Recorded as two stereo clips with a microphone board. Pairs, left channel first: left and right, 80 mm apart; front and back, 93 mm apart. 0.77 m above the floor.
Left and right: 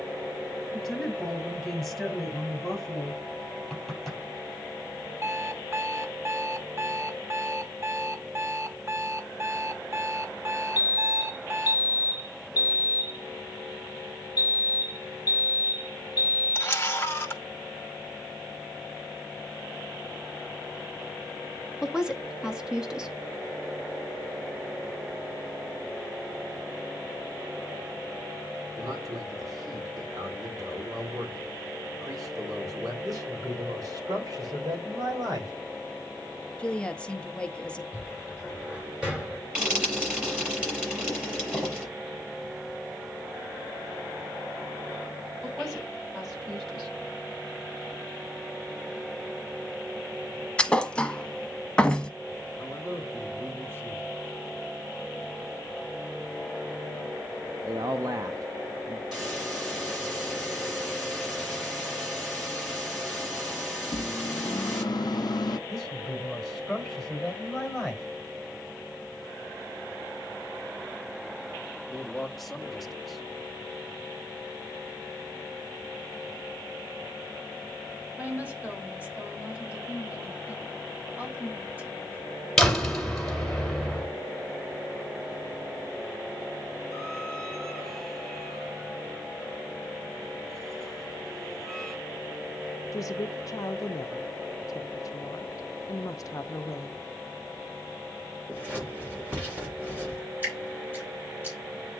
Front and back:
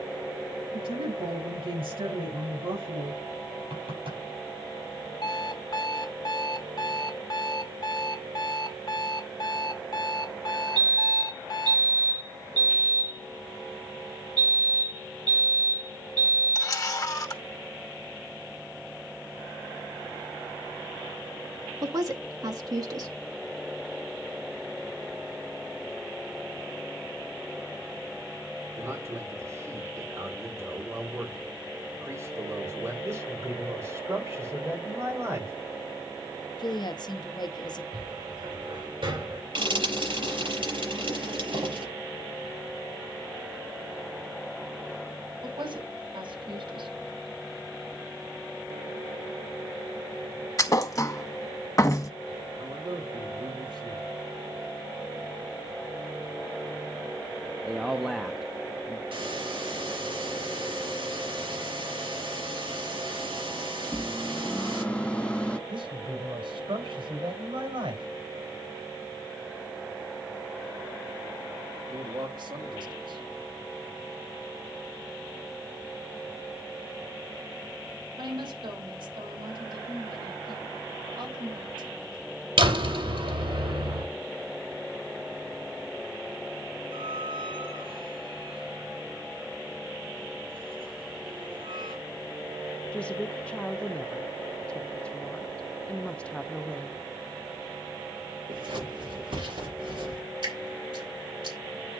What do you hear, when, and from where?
0.7 s a woman speaking: straight behind, 5.5 m
3.7 s knocking: straight behind, 5.5 m
5.2 s an alarm clock: 35° right, 0.7 m
10.8 s a fire alarm: 160° right, 3.5 m
16.6 s a camera shutter: 40° left, 1.2 m
21.8 s a woman speaking: 170° right, 1.2 m
28.8 s a man speaking: 125° right, 2.5 m
33.0 s a man speaking: 125° right, 3 m
36.6 s a woman speaking: 15° left, 0.8 m
37.9 s a cupboard door: 165° right, 4.5 m
39.5 s frying: 165° right, 7 m
45.4 s a woman speaking: straight behind, 3.5 m
50.6 s a thud: 20° left, 0.8 m
52.6 s a man speaking: 150° right, 6 m
57.6 s a man speaking: 95° right, 0.6 m
59.1 s a hiss: 170° right, 7.5 m
63.8 s a microwave: 75° left, 0.6 m
65.7 s a man speaking: straight behind, 2.5 m
71.9 s a man speaking: straight behind, 1.0 m
78.2 s a woman speaking: 160° right, 3 m
82.6 s a door slam: 175° left, 1.9 m
86.9 s a squeak: 175° left, 4.5 m
92.9 s a woman speaking: 70° left, 0.7 m
98.5 s scissors: 160° right, 7 m
100.4 s dripping: 160° right, 3.5 m